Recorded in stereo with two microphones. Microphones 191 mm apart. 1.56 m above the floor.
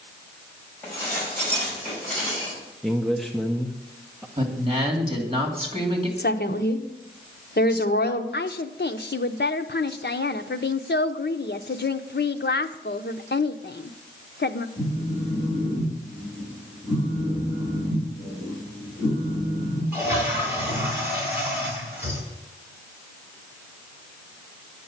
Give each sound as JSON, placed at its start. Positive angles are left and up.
{"t": 0.8, "sound": "dishes clattering", "side_deg": 10, "distance_m": 6.0}
{"t": 2.8, "sound": "a man speaking", "side_deg": 0, "distance_m": 0.8}
{"t": 4.4, "sound": "a woman speaking", "side_deg": -30, "distance_m": 3.0}
{"t": 6.2, "sound": "a woman speaking", "side_deg": 60, "distance_m": 1.0}
{"t": 8.3, "sound": "a woman speaking", "side_deg": 65, "distance_m": 0.6}
{"t": 14.8, "sound": "a phone buzzing", "side_deg": 0, "distance_m": 4.5}
{"t": 19.9, "sound": "a toilet flushing", "side_deg": -15, "distance_m": 3.5}